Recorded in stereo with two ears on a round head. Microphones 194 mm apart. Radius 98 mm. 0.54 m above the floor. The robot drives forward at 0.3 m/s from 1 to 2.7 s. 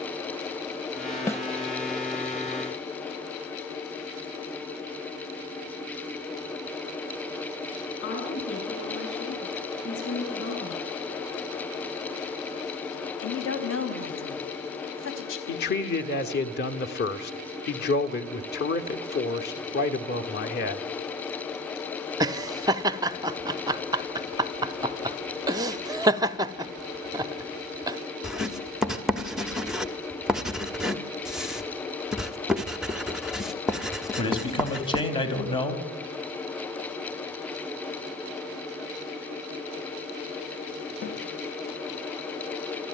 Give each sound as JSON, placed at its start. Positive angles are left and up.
{"t": 1.3, "sound": "a snare drum", "side_deg": 15, "distance_m": 0.8}
{"t": 8.0, "sound": "a woman speaking", "side_deg": 50, "distance_m": 9.5}
{"t": 13.2, "sound": "a woman speaking", "side_deg": 65, "distance_m": 4.5}
{"t": 15.5, "sound": "a man speaking", "side_deg": 50, "distance_m": 1.4}
{"t": 22.2, "sound": "laughter", "side_deg": -20, "distance_m": 0.7}
{"t": 28.2, "sound": "writing", "side_deg": 0, "distance_m": 1.1}
{"t": 34.2, "sound": "a man speaking", "side_deg": 25, "distance_m": 3.5}
{"t": 41.0, "sound": "a snare drum", "side_deg": 40, "distance_m": 8.5}